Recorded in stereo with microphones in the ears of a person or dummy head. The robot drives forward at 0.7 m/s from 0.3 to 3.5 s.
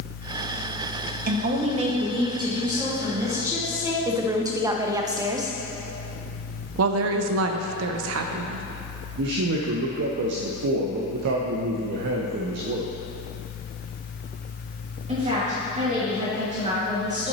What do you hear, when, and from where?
1.3 s a woman speaking: 50° right (ahead or behind), 0.7 m; by 4.0 s 15° right (ahead or behind), 2 m
4.0 s a woman speaking: 20° right (ahead or behind), 0.6 m
6.8 s a woman speaking: 75° right (ahead or behind), 0.6 m
9.2 s a man speaking: 65° right (ahead or behind), 0.5 m
15.1 s a woman speaking: 35° right (ahead or behind), 2 m